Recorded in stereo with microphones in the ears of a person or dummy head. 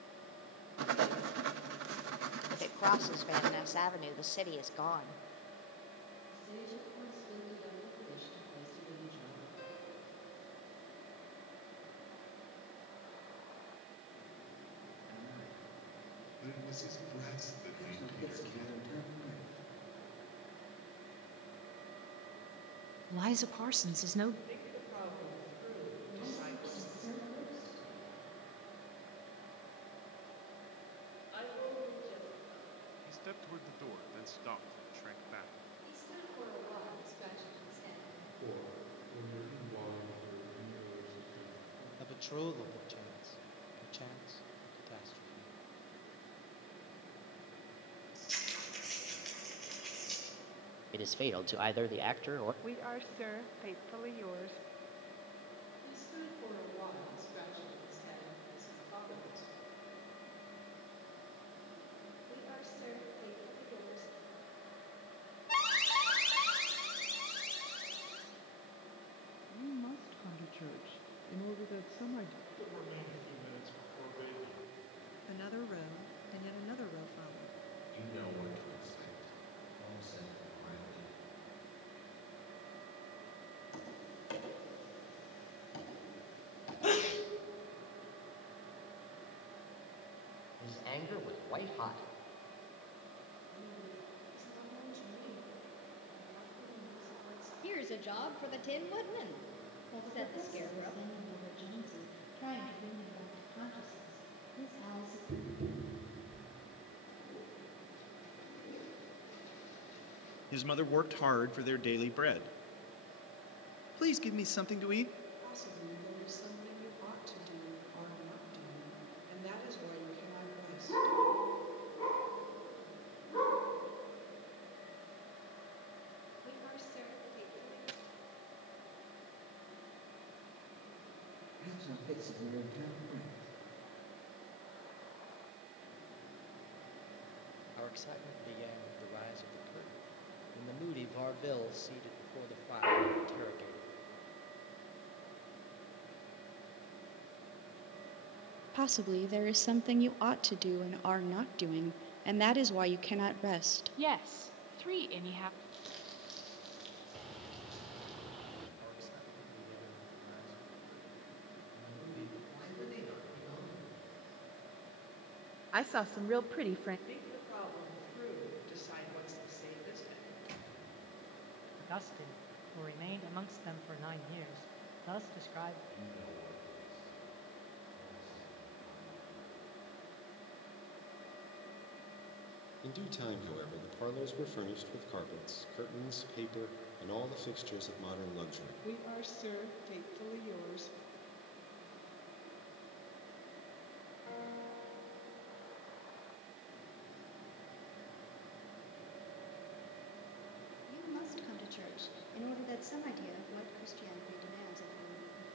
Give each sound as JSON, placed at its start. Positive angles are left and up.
{"t": 0.8, "sound": "writing", "side_deg": -70, "distance_m": 1.1}
{"t": 2.5, "sound": "a woman speaking", "side_deg": 40, "distance_m": 0.5}
{"t": 6.3, "sound": "a woman speaking", "side_deg": 15, "distance_m": 7.0}
{"t": 9.6, "sound": "a piano", "side_deg": 55, "distance_m": 5.0}
{"t": 15.1, "sound": "a man speaking", "side_deg": -90, "distance_m": 2.5}
{"t": 16.4, "sound": "a man speaking", "side_deg": 60, "distance_m": 3.5}
{"t": 17.7, "sound": "a man speaking", "side_deg": 65, "distance_m": 3.5}
{"t": 23.1, "sound": "a woman speaking", "side_deg": -60, "distance_m": 0.7}
{"t": 24.5, "sound": "a woman speaking", "side_deg": -50, "distance_m": 6.5}
{"t": 26.1, "sound": "a woman speaking", "side_deg": 5, "distance_m": 7.0}
{"t": 31.3, "sound": "a woman speaking", "side_deg": 45, "distance_m": 7.5}
{"t": 33.1, "sound": "a man speaking", "side_deg": -65, "distance_m": 1.0}
{"t": 35.8, "sound": "a woman speaking", "side_deg": -20, "distance_m": 7.0}
{"t": 38.4, "sound": "a man speaking", "side_deg": -80, "distance_m": 4.5}
{"t": 42.0, "sound": "a man speaking", "side_deg": 25, "distance_m": 1.1}
{"t": 48.1, "sound": "scissors", "side_deg": -5, "distance_m": 6.0}
{"t": 50.9, "sound": "a man speaking", "side_deg": -20, "distance_m": 0.6}
{"t": 52.6, "sound": "a woman speaking", "side_deg": -10, "distance_m": 0.5}
{"t": 55.8, "sound": "a woman speaking", "side_deg": 15, "distance_m": 6.0}
{"t": 62.3, "sound": "a woman speaking", "side_deg": 15, "distance_m": 5.5}
{"t": 65.5, "sound": "an alarm", "side_deg": 45, "distance_m": 1.8}
{"t": 69.5, "sound": "a woman speaking", "side_deg": 25, "distance_m": 0.5}
{"t": 72.5, "sound": "a man speaking", "side_deg": 25, "distance_m": 5.5}
{"t": 75.3, "sound": "a woman speaking", "side_deg": 75, "distance_m": 0.6}
{"t": 77.9, "sound": "a man speaking", "side_deg": 60, "distance_m": 5.0}
{"t": 83.7, "sound": "tapping", "side_deg": 75, "distance_m": 5.0}
{"t": 86.8, "sound": "a sneeze", "side_deg": 40, "distance_m": 1.0}
{"t": 90.6, "sound": "a man speaking", "side_deg": 25, "distance_m": 1.8}
{"t": 93.5, "sound": "a woman speaking", "side_deg": -20, "distance_m": 8.5}
{"t": 97.6, "sound": "a woman speaking", "side_deg": 35, "distance_m": 1.1}
{"t": 99.9, "sound": "a woman speaking", "side_deg": 30, "distance_m": 3.0}
{"t": 105.3, "sound": "tapping", "side_deg": -45, "distance_m": 1.9}
{"t": 107.1, "sound": "a toilet flushing", "side_deg": 40, "distance_m": 3.0}
{"t": 110.5, "sound": "a man speaking", "side_deg": 80, "distance_m": 0.6}
{"t": 115.4, "sound": "a woman speaking", "side_deg": -40, "distance_m": 5.5}
{"t": 120.9, "sound": "a dog barking", "side_deg": 20, "distance_m": 8.0}
{"t": 126.4, "sound": "a woman speaking", "side_deg": 65, "distance_m": 4.0}
{"t": 127.9, "sound": "a dropped coin", "side_deg": -35, "distance_m": 1.1}
{"t": 131.6, "sound": "a man speaking", "side_deg": -60, "distance_m": 3.0}
{"t": 137.8, "sound": "a man speaking", "side_deg": 40, "distance_m": 1.0}
{"t": 142.8, "sound": "a clunk", "side_deg": 15, "distance_m": 1.4}
{"t": 148.7, "sound": "a woman speaking", "side_deg": -45, "distance_m": 0.5}
{"t": 154.0, "sound": "a woman speaking", "side_deg": -30, "distance_m": 0.6}
{"t": 155.6, "sound": "crumpling", "side_deg": -5, "distance_m": 5.5}
{"t": 157.1, "sound": "a bird", "side_deg": 0, "distance_m": 2.0}
{"t": 158.8, "sound": "a man speaking", "side_deg": -70, "distance_m": 5.0}
{"t": 162.5, "sound": "a man speaking", "side_deg": 5, "distance_m": 9.5}
{"t": 165.7, "sound": "a woman speaking", "side_deg": -10, "distance_m": 0.5}
{"t": 167.1, "sound": "a woman speaking", "side_deg": 60, "distance_m": 4.5}
{"t": 170.2, "sound": "a microwave", "side_deg": -55, "distance_m": 2.5}
{"t": 171.8, "sound": "a man speaking", "side_deg": -20, "distance_m": 0.8}
{"t": 175.9, "sound": "a man speaking", "side_deg": 30, "distance_m": 4.0}
{"t": 182.8, "sound": "a man speaking", "side_deg": 30, "distance_m": 1.5}
{"t": 188.8, "sound": "a woman speaking", "side_deg": 35, "distance_m": 2.0}
{"t": 194.3, "sound": "a guitar", "side_deg": 60, "distance_m": 5.0}
{"t": 200.9, "sound": "a woman speaking", "side_deg": 45, "distance_m": 2.5}